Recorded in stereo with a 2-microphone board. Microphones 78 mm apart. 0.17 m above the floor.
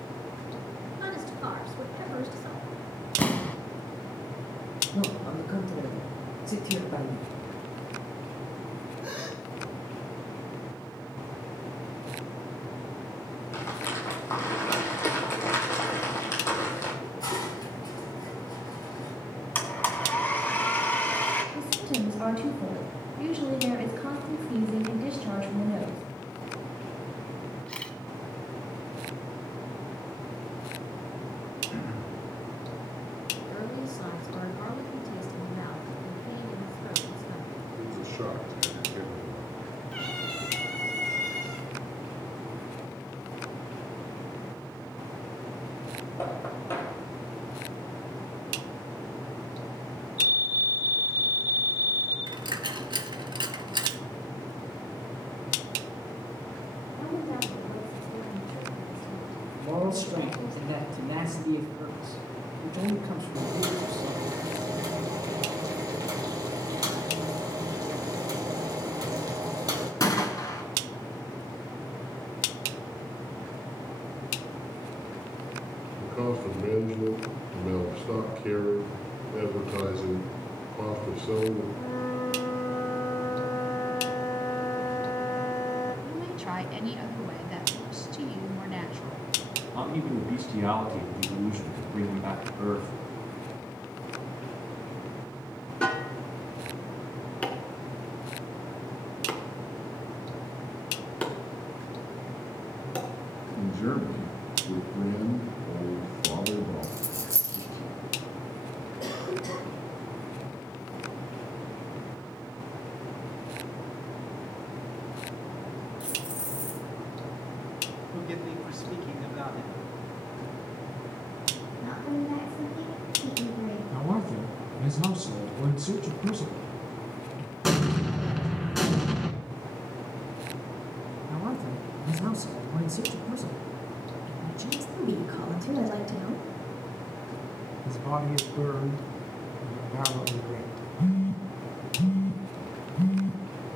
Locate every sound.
1.0 s a woman speaking: 60° right (ahead or behind), 2.5 m
3.2 s an explosion: 20° left (ahead or behind), 1.0 m
4.9 s a man speaking: 65° left (ahead or behind), 3 m
9.0 s a gasp: 15° right (ahead or behind), 4.5 m
13.5 s a rattle: 40° left (ahead or behind), 3 m
17.0 s dishes clattering: 60° left (ahead or behind), 2.5 m
19.6 s a blender: 25° left (ahead or behind), 1.6 m
21.5 s a woman speaking: 15° right (ahead or behind), 3 m
27.7 s a camera shutter: 15° left (ahead or behind), 0.9 m
31.7 s throat clearing: 30° left (ahead or behind), 3 m
33.4 s a woman speaking: 55° left (ahead or behind), 2 m
37.8 s a man speaking: 50° right (ahead or behind), 2.5 m
39.9 s a cat meowing: 20° left (ahead or behind), 4 m
46.2 s knocking: 35° left (ahead or behind), 4 m
50.2 s a fire alarm: 55° left (ahead or behind), 4.5 m
52.3 s a dropped coin: 75° right (ahead or behind), 0.7 m
57.0 s a woman speaking: 70° left (ahead or behind), 6.5 m
59.6 s a man speaking: 70° right (ahead or behind), 3 m
63.4 s boiling: 55° right (ahead or behind), 2.5 m
70.0 s a gunshot: 50° left (ahead or behind), 1.7 m
76.0 s a man speaking: 15° right (ahead or behind), 3 m
81.8 s a flute: 35° left (ahead or behind), 1.3 m
86.0 s a woman speaking: 10° right (ahead or behind), 1.1 m
89.8 s a man speaking: 20° right (ahead or behind), 1.7 m
95.8 s a snare drum: 15° left (ahead or behind), 3.5 m
97.4 s chopping: 15° left (ahead or behind), 1.8 m
103.5 s a man speaking: 45° left (ahead or behind), 1.9 m
106.8 s a dropped coin: 40° right (ahead or behind), 2.5 m
109.0 s a cough: 70° left (ahead or behind), 5.5 m
116.0 s keys jangling: 15° right (ahead or behind), 1.9 m
118.1 s a man speaking: 10° right (ahead or behind), 2.5 m
121.8 s a woman speaking: 60° left (ahead or behind), 2 m
123.9 s a man speaking: 10° right (ahead or behind), 1.4 m
127.6 s an explosion: 5° right (ahead or behind), 1.6 m
131.3 s a man speaking: 40° right (ahead or behind), 1.6 m
135.0 s a woman speaking: 45° right (ahead or behind), 2 m
137.8 s a man speaking: 5° left (ahead or behind), 1.1 m
141.0 s a phone buzzing: 30° left (ahead or behind), 0.8 m